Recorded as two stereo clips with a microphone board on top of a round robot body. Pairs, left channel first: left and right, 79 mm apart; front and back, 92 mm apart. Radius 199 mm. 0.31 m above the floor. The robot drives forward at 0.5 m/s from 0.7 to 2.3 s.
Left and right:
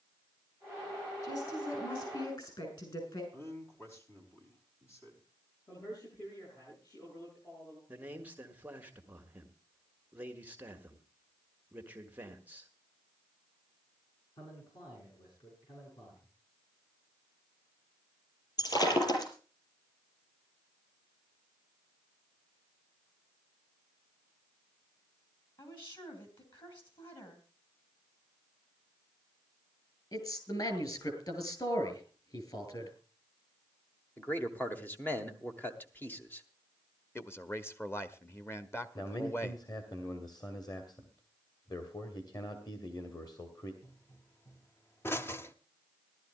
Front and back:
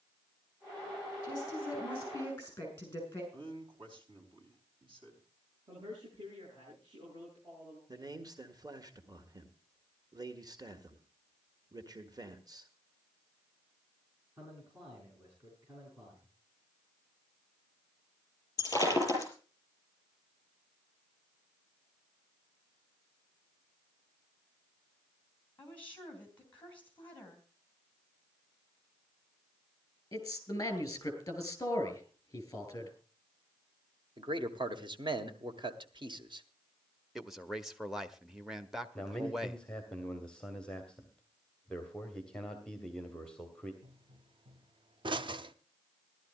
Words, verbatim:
just as it must be expected to fail. Unquestionably, he said. From her superior height, she overlooked all the... The names then flashed upon him. Lady Statham. Richard Vance. Come incline, it whispered. Come incline. I was sure of it. The cursed letter. It's the manuscript of a story, he faltered. The greater part of his men were cut to pieces. It was a race for life, and he ran backward the whole way. Now many things happen when the sun is absent. Therefore, he cannot be the universal creator.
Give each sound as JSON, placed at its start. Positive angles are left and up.
{"t": 1.2, "sound": "a woman speaking", "azimuth_deg": 60, "distance_m": 7.0}
{"t": 3.3, "sound": "a man speaking", "azimuth_deg": 150, "distance_m": 5.0}
{"t": 5.7, "sound": "a man speaking", "azimuth_deg": 135, "distance_m": 8.5}
{"t": 7.9, "sound": "a man speaking", "azimuth_deg": -150, "distance_m": 1.6}
{"t": 14.4, "sound": "a man speaking", "azimuth_deg": 115, "distance_m": 5.0}
{"t": 18.6, "sound": "breaking glass", "azimuth_deg": 60, "distance_m": 7.0}
{"t": 25.6, "sound": "a woman speaking", "azimuth_deg": 75, "distance_m": 4.5}
{"t": 30.1, "sound": "a man speaking", "azimuth_deg": 60, "distance_m": 3.5}
{"t": 34.2, "sound": "a man speaking", "azimuth_deg": 155, "distance_m": 1.7}
{"t": 37.1, "sound": "a man speaking", "azimuth_deg": 100, "distance_m": 1.2}
{"t": 39.0, "sound": "a man speaking", "azimuth_deg": 80, "distance_m": 2.0}
{"t": 43.8, "sound": "a pop", "azimuth_deg": 150, "distance_m": 0.8}